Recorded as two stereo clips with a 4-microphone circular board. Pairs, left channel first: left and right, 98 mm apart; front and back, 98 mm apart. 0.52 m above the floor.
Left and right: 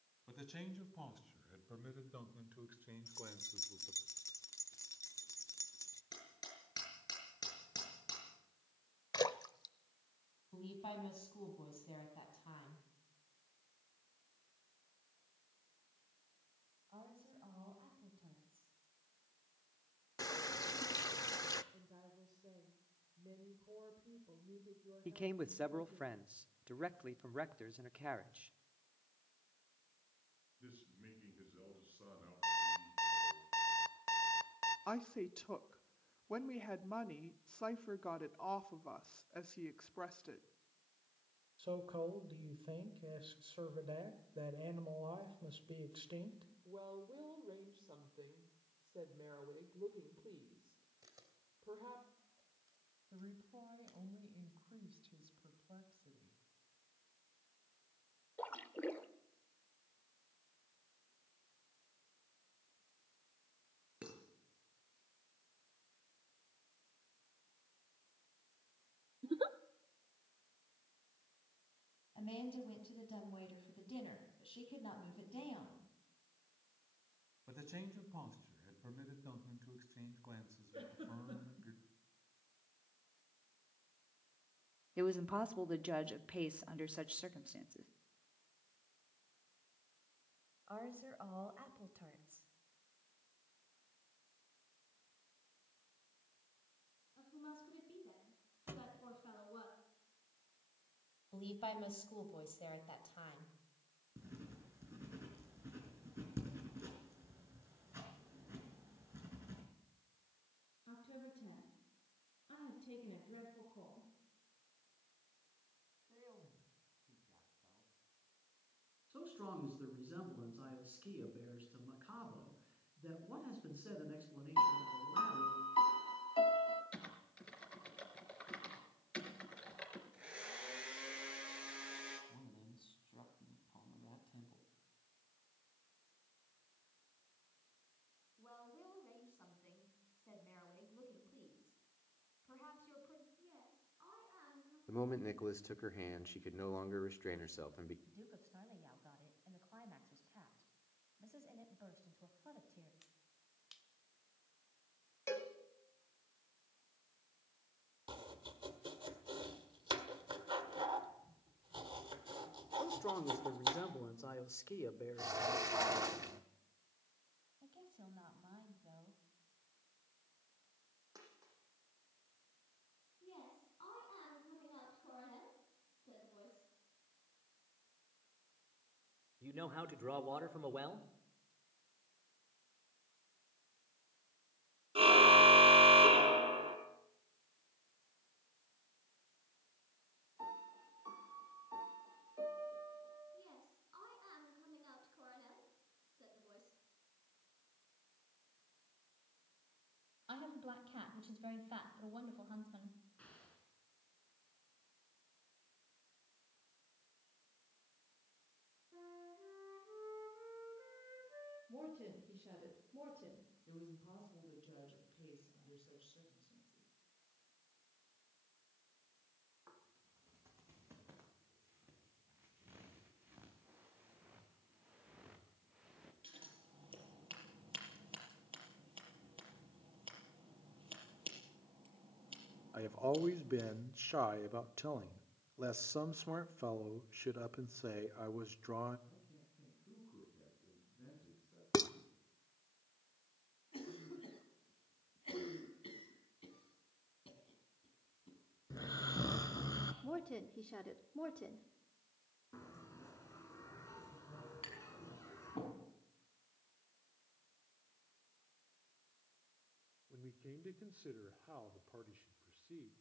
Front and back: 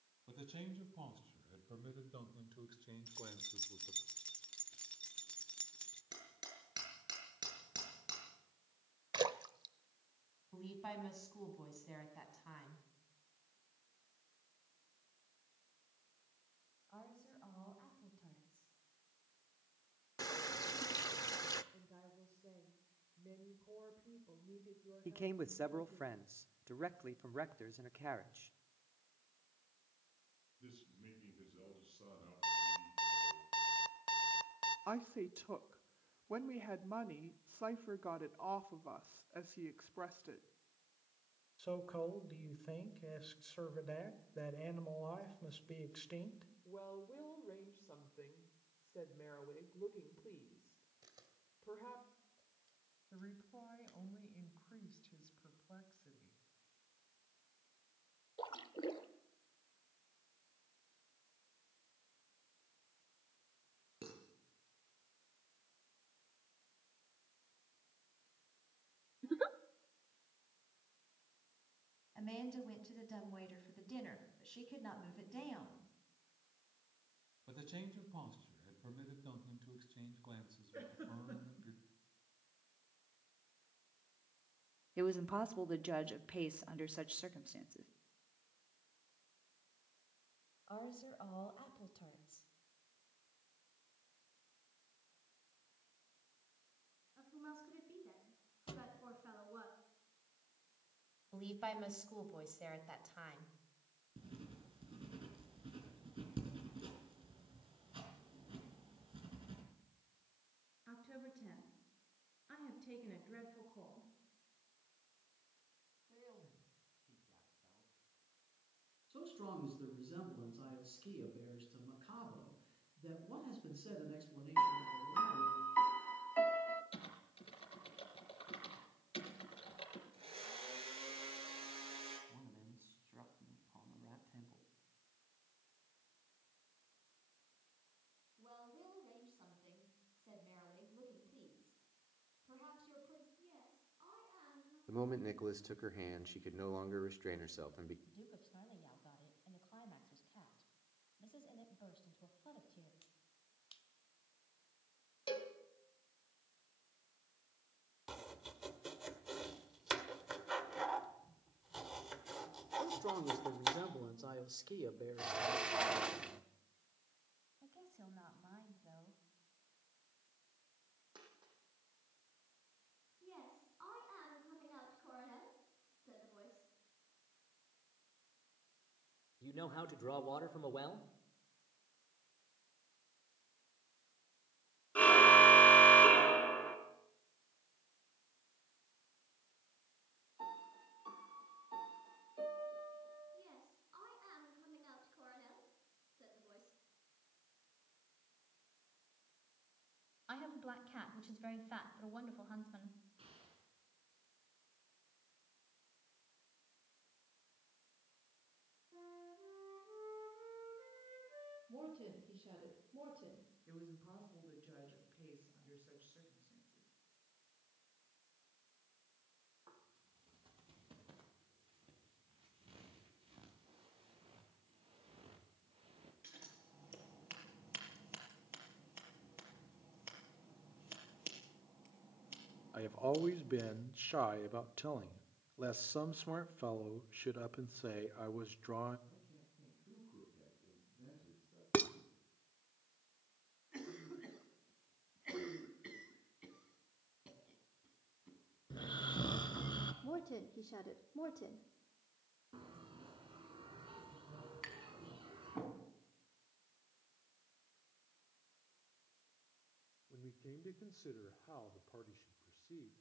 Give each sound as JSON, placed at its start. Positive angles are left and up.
{"t": 0.3, "sound": "a man speaking", "azimuth_deg": 175, "distance_m": 3.5}
{"t": 3.1, "sound": "keys jangling", "azimuth_deg": 70, "distance_m": 0.6}
{"t": 6.1, "sound": "hammering", "azimuth_deg": 135, "distance_m": 7.5}
{"t": 9.1, "sound": "a splash", "azimuth_deg": 135, "distance_m": 0.7}
{"t": 10.5, "sound": "a woman speaking", "azimuth_deg": 90, "distance_m": 3.5}
{"t": 16.9, "sound": "a woman speaking", "azimuth_deg": -85, "distance_m": 4.0}
{"t": 20.2, "sound": "a running tap", "azimuth_deg": 45, "distance_m": 0.7}
{"t": 21.7, "sound": "a woman speaking", "azimuth_deg": -125, "distance_m": 2.5}
{"t": 25.1, "sound": "a man speaking", "azimuth_deg": -150, "distance_m": 0.7}
{"t": 30.6, "sound": "a man speaking", "azimuth_deg": -165, "distance_m": 7.0}
{"t": 32.4, "sound": "an alarm clock", "azimuth_deg": 30, "distance_m": 0.6}
{"t": 34.9, "sound": "a woman speaking", "azimuth_deg": 155, "distance_m": 0.6}
{"t": 41.6, "sound": "a man speaking", "azimuth_deg": -85, "distance_m": 2.5}
{"t": 46.6, "sound": "a woman speaking", "azimuth_deg": -65, "distance_m": 1.8}
{"t": 51.0, "sound": "a camera shutter", "azimuth_deg": -140, "distance_m": 3.0}
{"t": 53.1, "sound": "a woman speaking", "azimuth_deg": -80, "distance_m": 2.5}
{"t": 58.4, "sound": "a splash", "azimuth_deg": 20, "distance_m": 1.3}
{"t": 64.0, "sound": "dishes clattering", "azimuth_deg": -170, "distance_m": 6.5}
{"t": 69.2, "sound": "a giggle", "azimuth_deg": -100, "distance_m": 0.5}
{"t": 72.2, "sound": "a woman speaking", "azimuth_deg": 80, "distance_m": 4.5}
{"t": 77.5, "sound": "a man speaking", "azimuth_deg": -150, "distance_m": 3.0}
{"t": 80.7, "sound": "a giggle", "azimuth_deg": -120, "distance_m": 4.5}
{"t": 85.0, "sound": "a woman speaking", "azimuth_deg": -135, "distance_m": 0.9}
{"t": 90.7, "sound": "a woman speaking", "azimuth_deg": -20, "distance_m": 2.0}
{"t": 97.2, "sound": "a woman speaking", "azimuth_deg": 115, "distance_m": 5.5}
{"t": 98.7, "sound": "a thud", "azimuth_deg": -25, "distance_m": 1.1}
{"t": 101.3, "sound": "a woman speaking", "azimuth_deg": 95, "distance_m": 3.0}
{"t": 104.2, "sound": "writing", "azimuth_deg": -150, "distance_m": 4.5}
{"t": 110.9, "sound": "a woman speaking", "azimuth_deg": 90, "distance_m": 7.0}
{"t": 116.1, "sound": "a man speaking", "azimuth_deg": -145, "distance_m": 5.0}
{"t": 119.1, "sound": "a man speaking", "azimuth_deg": -160, "distance_m": 7.5}
{"t": 124.6, "sound": "a piano", "azimuth_deg": 70, "distance_m": 1.8}
{"t": 126.9, "sound": "typing on a keyboard", "azimuth_deg": 10, "distance_m": 4.0}
{"t": 130.1, "sound": "a blender", "azimuth_deg": -170, "distance_m": 6.0}
{"t": 132.3, "sound": "a man speaking", "azimuth_deg": 110, "distance_m": 4.0}
{"t": 138.4, "sound": "a woman speaking", "azimuth_deg": 160, "distance_m": 6.0}
{"t": 143.4, "sound": "a woman speaking", "azimuth_deg": -155, "distance_m": 6.0}
{"t": 144.9, "sound": "a man speaking", "azimuth_deg": 140, "distance_m": 1.1}
{"t": 148.1, "sound": "a woman speaking", "azimuth_deg": -30, "distance_m": 4.0}
{"t": 153.0, "sound": "a finger snap", "azimuth_deg": -5, "distance_m": 2.0}
{"t": 155.3, "sound": "a cowbell", "azimuth_deg": 25, "distance_m": 2.5}
{"t": 158.1, "sound": "chopping", "azimuth_deg": -95, "distance_m": 1.8}
{"t": 162.8, "sound": "a man speaking", "azimuth_deg": 145, "distance_m": 1.5}
{"t": 165.2, "sound": "a sliding door", "azimuth_deg": -105, "distance_m": 1.0}
{"t": 167.6, "sound": "a woman speaking", "azimuth_deg": -120, "distance_m": 3.0}
{"t": 171.2, "sound": "a dropped coin", "azimuth_deg": -145, "distance_m": 7.0}
{"t": 173.2, "sound": "a woman speaking", "azimuth_deg": 95, "distance_m": 6.0}
{"t": 179.4, "sound": "a man speaking", "azimuth_deg": -25, "distance_m": 1.8}
{"t": 184.9, "sound": "a car horn", "azimuth_deg": -75, "distance_m": 4.0}
{"t": 190.4, "sound": "a piano", "azimuth_deg": -145, "distance_m": 4.5}
{"t": 193.3, "sound": "a woman speaking", "azimuth_deg": -135, "distance_m": 7.5}
{"t": 200.3, "sound": "a woman speaking", "azimuth_deg": -100, "distance_m": 3.5}
{"t": 203.2, "sound": "an explosion", "azimuth_deg": 165, "distance_m": 5.0}
{"t": 208.9, "sound": "a flute", "azimuth_deg": -150, "distance_m": 6.5}
{"t": 211.7, "sound": "a woman speaking", "azimuth_deg": -155, "distance_m": 9.0}
{"t": 213.7, "sound": "a woman speaking", "azimuth_deg": 105, "distance_m": 8.0}
{"t": 219.7, "sound": "footsteps", "azimuth_deg": -150, "distance_m": 8.5}
{"t": 226.2, "sound": "scissors", "azimuth_deg": -115, "distance_m": 5.0}
{"t": 232.7, "sound": "a man speaking", "azimuth_deg": -125, "distance_m": 0.8}
{"t": 239.1, "sound": "a man speaking", "azimuth_deg": 150, "distance_m": 7.0}
{"t": 241.7, "sound": "dishes clattering", "azimuth_deg": 65, "distance_m": 0.7}
{"t": 243.7, "sound": "a cough", "azimuth_deg": 100, "distance_m": 5.0}
{"t": 248.7, "sound": "snoring", "azimuth_deg": 40, "distance_m": 1.9}
{"t": 250.0, "sound": "a woman speaking", "azimuth_deg": 15, "distance_m": 1.2}
{"t": 252.5, "sound": "a bell", "azimuth_deg": 150, "distance_m": 2.5}
{"t": 254.6, "sound": "tapping", "azimuth_deg": 85, "distance_m": 5.0}
{"t": 260.1, "sound": "a man speaking", "azimuth_deg": -25, "distance_m": 1.0}